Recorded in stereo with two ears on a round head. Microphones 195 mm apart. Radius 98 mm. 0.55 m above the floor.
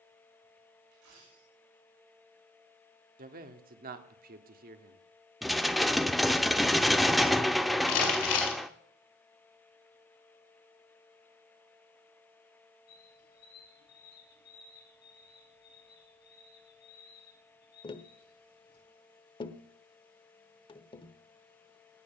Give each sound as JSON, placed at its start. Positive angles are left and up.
{"t": 0.9, "sound": "a dropped coin", "side_deg": -85, "distance_m": 9.5}
{"t": 3.2, "sound": "a man speaking", "side_deg": -45, "distance_m": 1.4}
{"t": 5.4, "sound": "dishes clattering", "side_deg": 0, "distance_m": 0.6}
{"t": 7.9, "sound": "crumpling", "side_deg": 75, "distance_m": 5.0}
{"t": 12.9, "sound": "a squeak", "side_deg": 50, "distance_m": 6.0}
{"t": 17.8, "sound": "tapping", "side_deg": 20, "distance_m": 0.8}